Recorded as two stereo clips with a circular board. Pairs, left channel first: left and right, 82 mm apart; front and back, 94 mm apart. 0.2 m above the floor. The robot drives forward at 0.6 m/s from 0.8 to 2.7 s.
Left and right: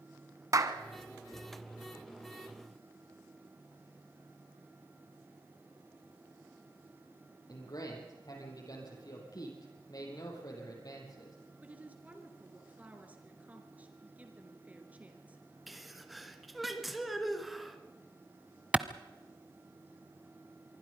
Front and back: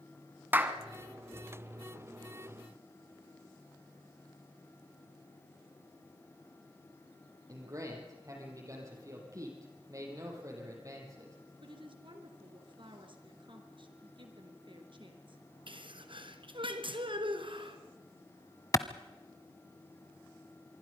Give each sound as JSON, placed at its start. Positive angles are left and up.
{"t": 0.5, "sound": "a clap", "azimuth_deg": -115, "distance_m": 1.5}
{"t": 7.5, "sound": "a man speaking", "azimuth_deg": 125, "distance_m": 7.5}
{"t": 11.6, "sound": "a woman speaking", "azimuth_deg": -160, "distance_m": 3.5}
{"t": 15.7, "sound": "a sneeze", "azimuth_deg": 180, "distance_m": 2.5}
{"t": 18.7, "sound": "a clap", "azimuth_deg": -25, "distance_m": 0.9}